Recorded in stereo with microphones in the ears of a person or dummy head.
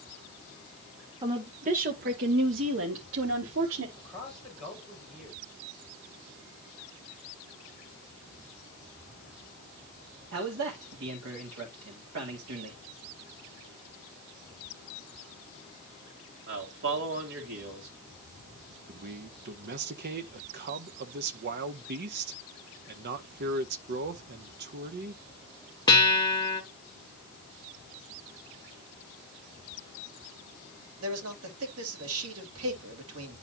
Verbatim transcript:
From a bishopric in New Zealand to an unfortunate... Across the gulf with you. How is that? The Emperor interrupted him, frowning sternly. I'll follow on your heels. Could we domesticate a cub of this wild beast and not fear its growth and maturity? There is not the thickness of a sheet of paper between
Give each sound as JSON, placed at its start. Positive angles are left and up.
{"t": 1.2, "sound": "a woman speaking", "side_deg": -25, "distance_m": 1.0}
{"t": 4.0, "sound": "a man speaking", "side_deg": -40, "distance_m": 5.5}
{"t": 10.3, "sound": "a man speaking", "side_deg": -70, "distance_m": 2.0}
{"t": 16.5, "sound": "a man speaking", "side_deg": -65, "distance_m": 2.5}
{"t": 18.9, "sound": "a man speaking", "side_deg": -55, "distance_m": 0.8}
{"t": 25.9, "sound": "a guitar", "side_deg": 20, "distance_m": 1.6}
{"t": 31.0, "sound": "a man speaking", "side_deg": -80, "distance_m": 2.5}